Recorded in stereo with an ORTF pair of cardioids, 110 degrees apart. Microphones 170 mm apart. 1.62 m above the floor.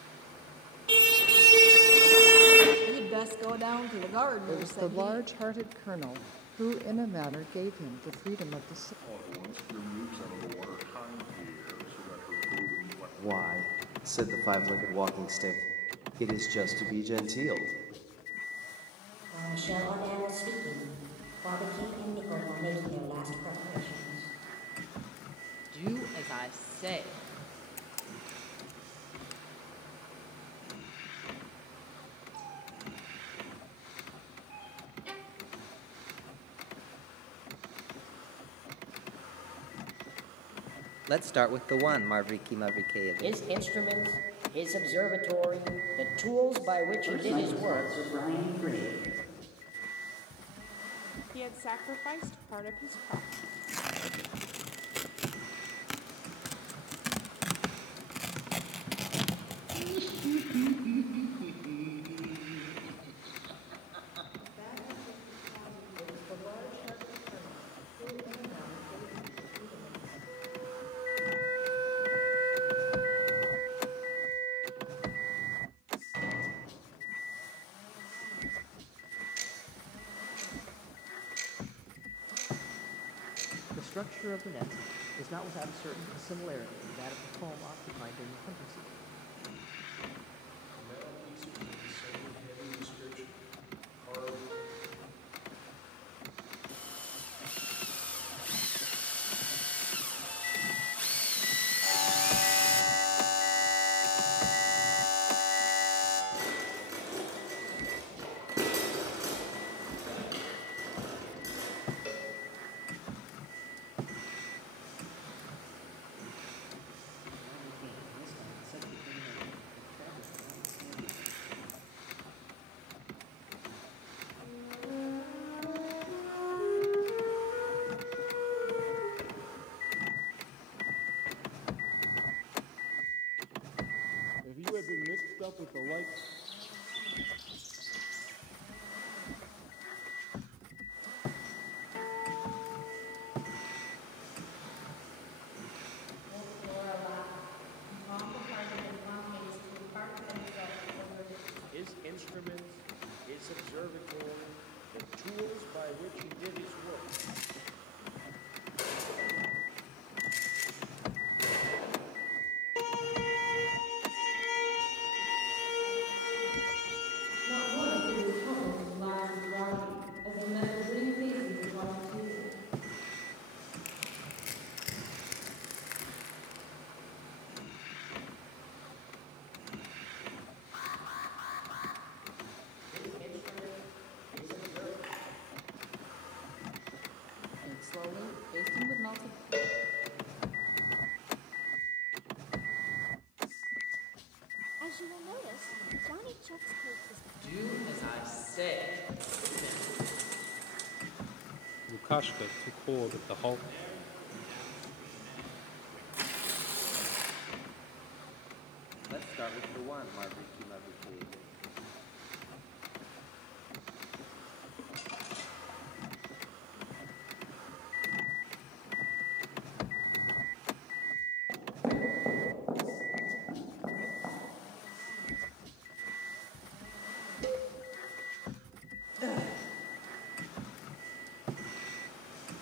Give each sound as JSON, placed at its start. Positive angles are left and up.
{"t": 0.9, "sound": "a car horn", "azimuth_deg": -30, "distance_m": 3.0}
{"t": 2.9, "sound": "a woman speaking", "azimuth_deg": -30, "distance_m": 1.4}
{"t": 4.5, "sound": "a woman speaking", "azimuth_deg": -15, "distance_m": 0.7}
{"t": 9.0, "sound": "a man speaking", "azimuth_deg": -10, "distance_m": 4.0}
{"t": 13.2, "sound": "a man speaking", "azimuth_deg": -20, "distance_m": 2.0}
{"t": 19.3, "sound": "a woman speaking", "azimuth_deg": -35, "distance_m": 7.0}
{"t": 25.7, "sound": "a woman speaking", "azimuth_deg": -5, "distance_m": 1.9}
{"t": 27.8, "sound": "a camera shutter", "azimuth_deg": 15, "distance_m": 1.0}
{"t": 32.3, "sound": "a cat meowing", "azimuth_deg": -65, "distance_m": 3.0}
{"t": 35.0, "sound": "a violin", "azimuth_deg": -10, "distance_m": 1.5}
{"t": 41.1, "sound": "a man speaking", "azimuth_deg": -70, "distance_m": 0.6}
{"t": 43.2, "sound": "a man speaking", "azimuth_deg": -30, "distance_m": 2.5}
{"t": 46.9, "sound": "a man speaking", "azimuth_deg": 5, "distance_m": 5.0}
{"t": 51.3, "sound": "a woman speaking", "azimuth_deg": 30, "distance_m": 1.2}
{"t": 53.3, "sound": "tearing paper", "azimuth_deg": 0, "distance_m": 0.8}
{"t": 59.7, "sound": "laughter", "azimuth_deg": -65, "distance_m": 3.0}
{"t": 64.4, "sound": "a woman speaking", "azimuth_deg": 50, "distance_m": 7.0}
{"t": 66.0, "sound": "a woman speaking", "azimuth_deg": 15, "distance_m": 7.0}
{"t": 70.3, "sound": "a flute", "azimuth_deg": -25, "distance_m": 0.5}
{"t": 76.1, "sound": "a door slam", "azimuth_deg": -65, "distance_m": 7.5}
{"t": 79.4, "sound": "ticking", "azimuth_deg": -55, "distance_m": 2.5}
{"t": 83.8, "sound": "a man speaking", "azimuth_deg": 0, "distance_m": 1.5}
{"t": 90.8, "sound": "a man speaking", "azimuth_deg": -5, "distance_m": 8.5}
{"t": 94.5, "sound": "a piano", "azimuth_deg": -25, "distance_m": 1.5}
{"t": 96.7, "sound": "a drill", "azimuth_deg": 10, "distance_m": 1.6}
{"t": 101.8, "sound": "a buzzer", "azimuth_deg": 55, "distance_m": 4.0}
{"t": 106.3, "sound": "a drawer", "azimuth_deg": -20, "distance_m": 8.0}
{"t": 112.0, "sound": "a cowbell", "azimuth_deg": -10, "distance_m": 5.5}
{"t": 117.5, "sound": "a man speaking", "azimuth_deg": -45, "distance_m": 3.5}
{"t": 120.2, "sound": "a crack", "azimuth_deg": -60, "distance_m": 5.0}
{"t": 124.4, "sound": "a flute", "azimuth_deg": 35, "distance_m": 6.0}
{"t": 129.2, "sound": "a drawer", "azimuth_deg": 50, "distance_m": 3.0}
{"t": 134.4, "sound": "a man speaking", "azimuth_deg": -40, "distance_m": 1.0}
{"t": 136.2, "sound": "a bird", "azimuth_deg": 0, "distance_m": 6.0}
{"t": 141.9, "sound": "a guitar", "azimuth_deg": 60, "distance_m": 0.6}
{"t": 146.3, "sound": "a woman speaking", "azimuth_deg": 50, "distance_m": 9.0}
{"t": 151.7, "sound": "a man speaking", "azimuth_deg": -55, "distance_m": 1.6}
{"t": 157.1, "sound": "a gunshot", "azimuth_deg": 60, "distance_m": 3.5}
{"t": 162.8, "sound": "a violin", "azimuth_deg": 40, "distance_m": 1.6}
{"t": 167.5, "sound": "a woman speaking", "azimuth_deg": -30, "distance_m": 9.5}
{"t": 173.8, "sound": "crushing", "azimuth_deg": 60, "distance_m": 4.0}
{"t": 180.7, "sound": "an alarm", "azimuth_deg": 60, "distance_m": 3.0}
{"t": 182.9, "sound": "a man speaking", "azimuth_deg": -5, "distance_m": 9.5}
{"t": 185.0, "sound": "a camera shutter", "azimuth_deg": -5, "distance_m": 7.5}
{"t": 187.6, "sound": "a woman speaking", "azimuth_deg": -20, "distance_m": 3.0}
{"t": 189.5, "sound": "a cowbell", "azimuth_deg": 10, "distance_m": 5.5}
{"t": 194.8, "sound": "a woman speaking", "azimuth_deg": -30, "distance_m": 1.1}
{"t": 197.4, "sound": "a woman speaking", "azimuth_deg": 70, "distance_m": 5.5}
{"t": 199.2, "sound": "a bird", "azimuth_deg": -70, "distance_m": 2.5}
{"t": 201.9, "sound": "a man speaking", "azimuth_deg": 40, "distance_m": 0.9}
{"t": 203.7, "sound": "a man speaking", "azimuth_deg": -65, "distance_m": 5.0}
{"t": 206.1, "sound": "tearing paper", "azimuth_deg": -10, "distance_m": 2.5}
{"t": 209.1, "sound": "a man speaking", "azimuth_deg": 10, "distance_m": 3.0}
{"t": 214.8, "sound": "crumpling", "azimuth_deg": 35, "distance_m": 3.0}
{"t": 221.5, "sound": "knocking", "azimuth_deg": -15, "distance_m": 8.5}
{"t": 227.4, "sound": "a cowbell", "azimuth_deg": -60, "distance_m": 2.5}
{"t": 229.2, "sound": "a gasp", "azimuth_deg": 20, "distance_m": 4.0}